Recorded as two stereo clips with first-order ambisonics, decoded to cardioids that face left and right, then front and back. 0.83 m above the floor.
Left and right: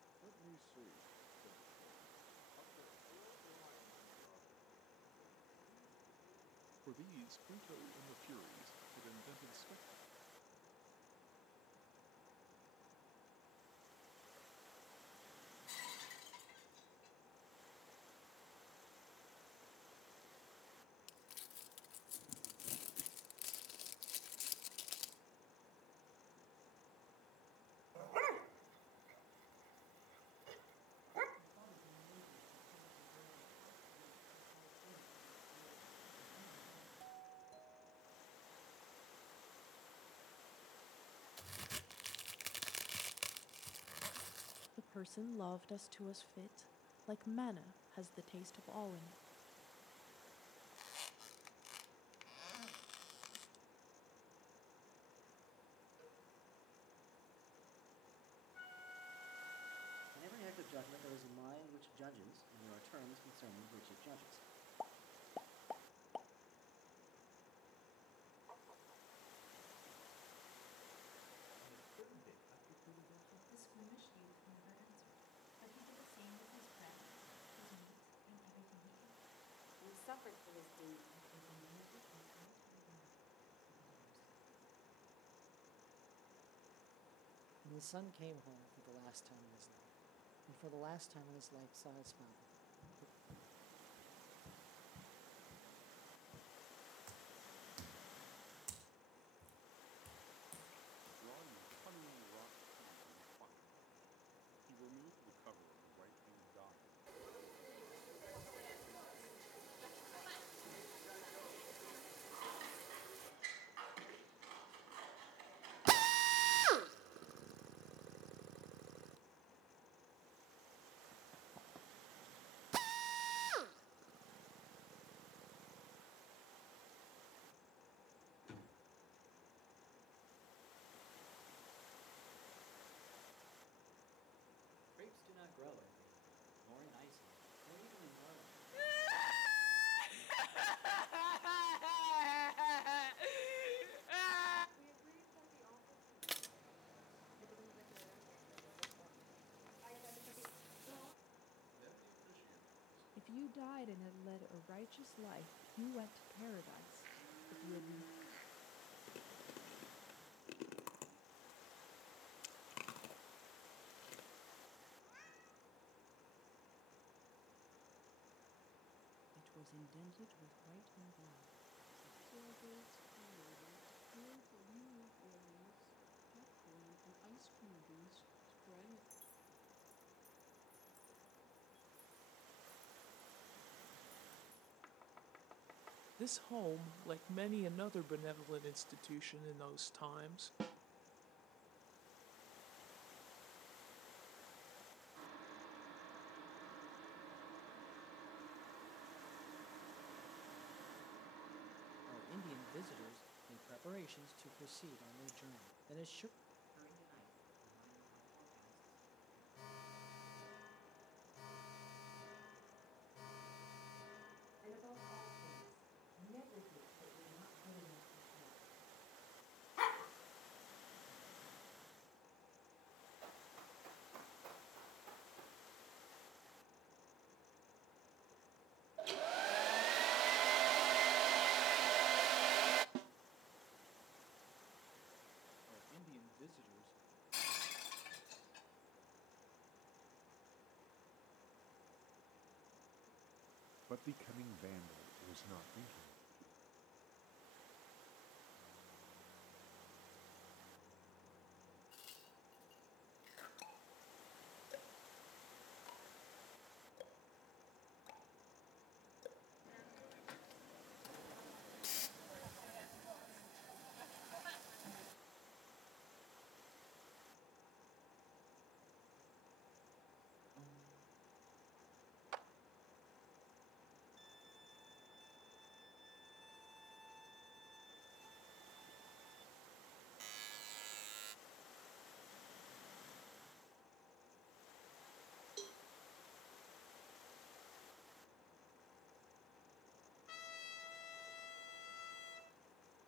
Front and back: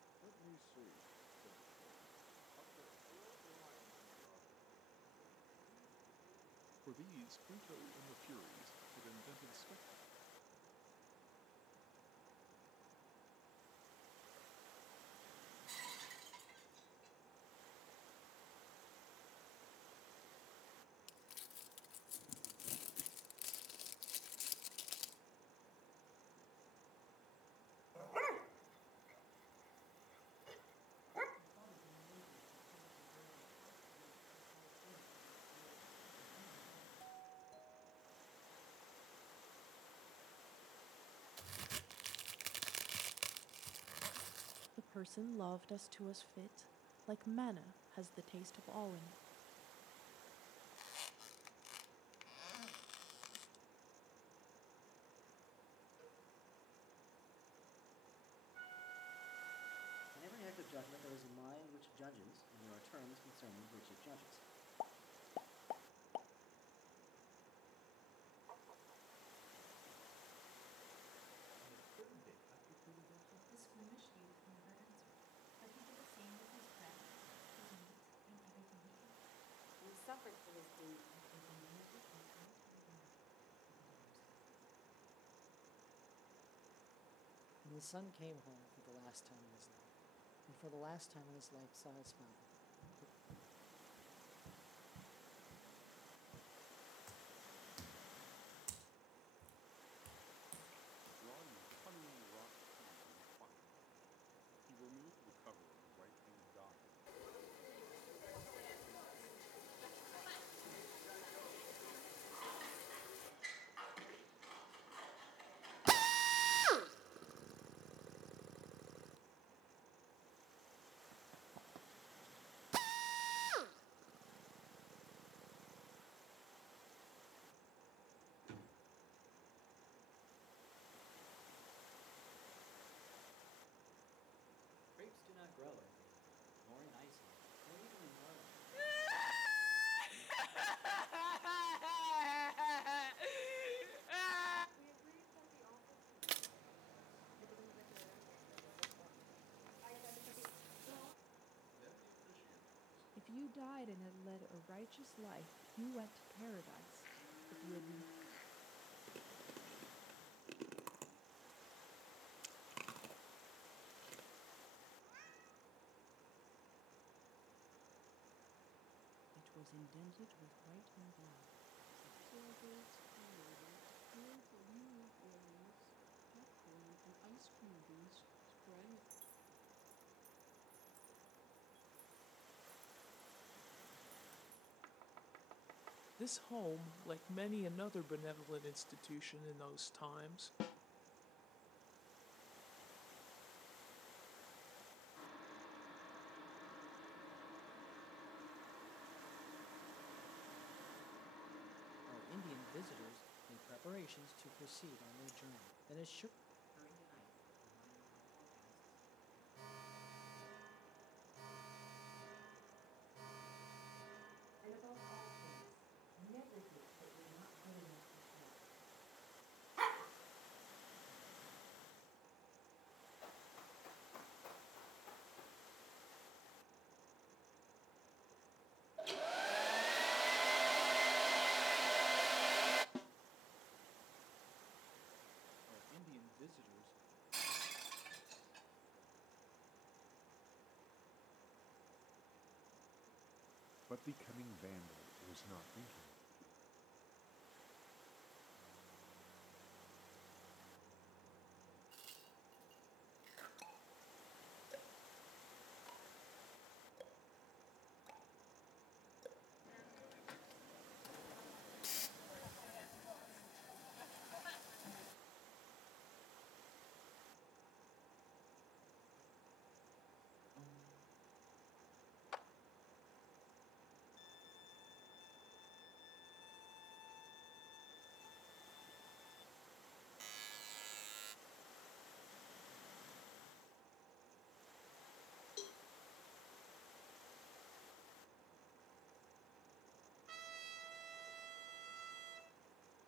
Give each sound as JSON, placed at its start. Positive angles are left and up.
{"t": 0.2, "sound": "a man speaking", "azimuth_deg": -35, "distance_m": 0.8}
{"t": 6.9, "sound": "a man speaking", "azimuth_deg": -120, "distance_m": 0.6}
{"t": 15.7, "sound": "breaking glass", "azimuth_deg": 125, "distance_m": 2.5}
{"t": 21.1, "sound": "crumpling", "azimuth_deg": 45, "distance_m": 1.0}
{"t": 27.9, "sound": "a dog barking", "azimuth_deg": -95, "distance_m": 1.8}
{"t": 31.4, "sound": "a woman speaking", "azimuth_deg": -105, "distance_m": 5.0}
{"t": 37.0, "sound": "a doorbell", "azimuth_deg": -110, "distance_m": 3.0}
{"t": 41.4, "sound": "a crack", "azimuth_deg": -175, "distance_m": 0.6}
{"t": 44.8, "sound": "a woman speaking", "azimuth_deg": 145, "distance_m": 0.6}
{"t": 50.7, "sound": "a squeak", "azimuth_deg": 40, "distance_m": 0.8}
{"t": 56.0, "sound": "a cowbell", "azimuth_deg": -120, "distance_m": 4.5}
{"t": 58.5, "sound": "a flute", "azimuth_deg": 155, "distance_m": 7.0}
{"t": 60.1, "sound": "a man speaking", "azimuth_deg": -65, "distance_m": 2.0}
{"t": 64.8, "sound": "a pop", "azimuth_deg": 15, "distance_m": 0.5}
{"t": 68.5, "sound": "tapping", "azimuth_deg": -170, "distance_m": 1.0}
{"t": 71.6, "sound": "a man speaking", "azimuth_deg": 110, "distance_m": 3.0}
{"t": 73.5, "sound": "a woman speaking", "azimuth_deg": 105, "distance_m": 5.0}
{"t": 79.8, "sound": "a woman speaking", "azimuth_deg": 55, "distance_m": 2.0}
{"t": 81.1, "sound": "a woman speaking", "azimuth_deg": -150, "distance_m": 3.0}
{"t": 87.6, "sound": "a man speaking", "azimuth_deg": -80, "distance_m": 0.8}
{"t": 92.1, "sound": "tapping", "azimuth_deg": -155, "distance_m": 6.0}
{"t": 97.1, "sound": "footsteps", "azimuth_deg": -90, "distance_m": 2.5}
{"t": 101.2, "sound": "a man speaking", "azimuth_deg": -115, "distance_m": 1.1}
{"t": 107.1, "sound": "frying", "azimuth_deg": -25, "distance_m": 3.0}
{"t": 112.3, "sound": "scissors", "azimuth_deg": -100, "distance_m": 6.5}
{"t": 115.9, "sound": "a drill", "azimuth_deg": -125, "distance_m": 0.9}
{"t": 121.1, "sound": "running footsteps", "azimuth_deg": -170, "distance_m": 1.6}
{"t": 122.7, "sound": "a drill", "azimuth_deg": -140, "distance_m": 0.6}
{"t": 128.4, "sound": "a door slam", "azimuth_deg": 165, "distance_m": 7.5}
{"t": 135.0, "sound": "a man speaking", "azimuth_deg": -130, "distance_m": 3.0}
{"t": 138.7, "sound": "crying", "azimuth_deg": 70, "distance_m": 0.8}
{"t": 144.8, "sound": "a woman speaking", "azimuth_deg": -150, "distance_m": 3.0}
{"t": 146.2, "sound": "dishes clattering", "azimuth_deg": -175, "distance_m": 0.5}
{"t": 151.8, "sound": "a man speaking", "azimuth_deg": -115, "distance_m": 5.5}
{"t": 153.2, "sound": "a woman speaking", "azimuth_deg": 90, "distance_m": 0.6}
{"t": 157.0, "sound": "a blender", "azimuth_deg": -60, "distance_m": 4.0}
{"t": 159.1, "sound": "chewing", "azimuth_deg": 120, "distance_m": 1.8}
{"t": 165.0, "sound": "a cat meowing", "azimuth_deg": 175, "distance_m": 3.5}
{"t": 169.3, "sound": "a woman speaking", "azimuth_deg": -170, "distance_m": 0.9}
{"t": 172.2, "sound": "a woman speaking", "azimuth_deg": 165, "distance_m": 1.2}
{"t": 179.1, "sound": "keys jangling", "azimuth_deg": 180, "distance_m": 2.5}
{"t": 184.8, "sound": "knocking", "azimuth_deg": 170, "distance_m": 1.6}
{"t": 186.2, "sound": "a woman speaking", "azimuth_deg": -75, "distance_m": 0.5}
{"t": 190.6, "sound": "a snare drum", "azimuth_deg": -25, "distance_m": 0.6}
{"t": 195.2, "sound": "boiling", "azimuth_deg": -75, "distance_m": 8.5}
{"t": 202.1, "sound": "a man speaking", "azimuth_deg": -15, "distance_m": 0.8}
{"t": 205.3, "sound": "a clink", "azimuth_deg": -85, "distance_m": 1.8}
{"t": 206.7, "sound": "a man speaking", "azimuth_deg": -100, "distance_m": 7.5}
{"t": 209.6, "sound": "an alarm", "azimuth_deg": 140, "distance_m": 6.0}
{"t": 214.6, "sound": "a woman speaking", "azimuth_deg": 180, "distance_m": 4.0}
{"t": 219.8, "sound": "a dog barking", "azimuth_deg": 120, "distance_m": 3.0}
{"t": 223.2, "sound": "running footsteps", "azimuth_deg": -50, "distance_m": 9.5}
{"t": 229.0, "sound": "a hair dryer", "azimuth_deg": -100, "distance_m": 0.6}
{"t": 232.9, "sound": "a snare drum", "azimuth_deg": -85, "distance_m": 0.6}
{"t": 235.7, "sound": "a man speaking", "azimuth_deg": 165, "distance_m": 1.4}
{"t": 237.3, "sound": "breaking glass", "azimuth_deg": 115, "distance_m": 2.0}
{"t": 243.9, "sound": "a man speaking", "azimuth_deg": -85, "distance_m": 0.6}
{"t": 248.6, "sound": "a microwave", "azimuth_deg": 155, "distance_m": 6.0}
{"t": 251.9, "sound": "a crack", "azimuth_deg": 140, "distance_m": 5.0}
{"t": 253.6, "sound": "ticking", "azimuth_deg": 95, "distance_m": 2.5}
{"t": 259.6, "sound": "a hiss", "azimuth_deg": 55, "distance_m": 1.1}
{"t": 261.1, "sound": "frying", "azimuth_deg": -50, "distance_m": 0.8}
{"t": 270.6, "sound": "a piano", "azimuth_deg": -145, "distance_m": 1.2}
{"t": 272.3, "sound": "a clap", "azimuth_deg": -60, "distance_m": 0.9}
{"t": 274.2, "sound": "a violin", "azimuth_deg": -5, "distance_m": 2.5}
{"t": 280.2, "sound": "a buzzer", "azimuth_deg": -125, "distance_m": 0.6}
{"t": 285.6, "sound": "a cowbell", "azimuth_deg": -30, "distance_m": 1.7}
{"t": 290.3, "sound": "a trumpet", "azimuth_deg": 130, "distance_m": 6.5}